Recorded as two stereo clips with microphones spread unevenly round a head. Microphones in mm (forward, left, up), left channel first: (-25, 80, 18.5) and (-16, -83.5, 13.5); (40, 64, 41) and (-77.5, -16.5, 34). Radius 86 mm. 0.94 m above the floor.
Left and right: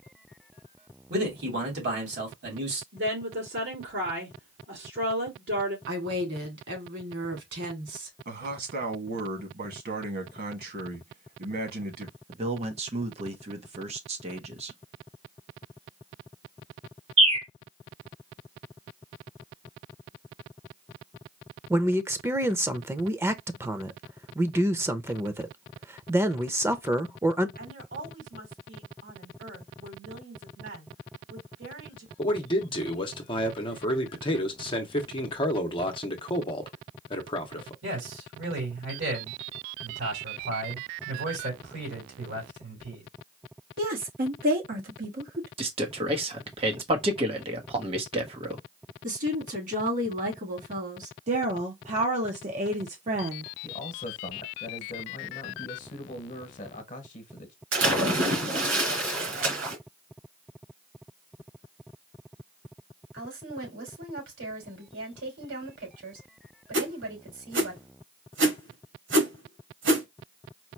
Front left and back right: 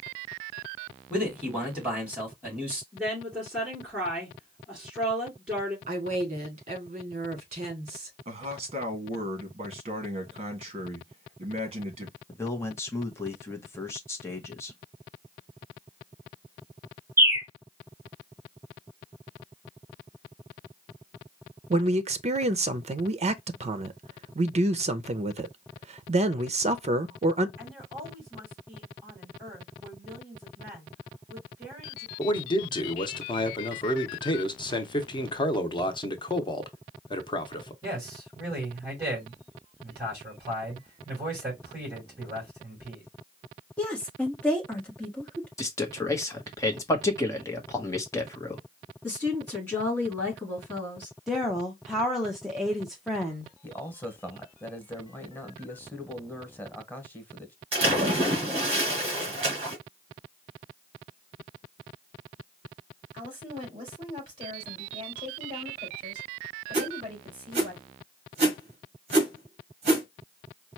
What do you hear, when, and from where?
1.1 s a man speaking: 65° right, 3 m
2.9 s a woman speaking: 60° right, 3 m
5.9 s a woman speaking: 100° right, 2 m
8.2 s a man speaking: 100° right, 1.7 m
12.3 s a man speaking: 40° right, 0.9 m
17.2 s a bird: 90° right, 0.7 m
21.7 s a man speaking: 155° right, 0.5 m
27.6 s a woman speaking: 70° right, 3.5 m
32.2 s a man speaking: 60° left, 1.0 m
37.8 s a man speaking: 70° right, 3.5 m
43.8 s a woman speaking: 50° right, 1.3 m
45.6 s a man speaking: 35° right, 1.1 m
49.0 s a woman speaking: 45° right, 2 m
51.3 s a woman speaking: 60° right, 0.8 m
53.6 s a man speaking: 110° left, 1.2 m
57.7 s a splash: 85° right, 2.5 m
63.1 s a woman speaking: 85° right, 3 m
66.7 s a whoosh: 95° right, 1.7 m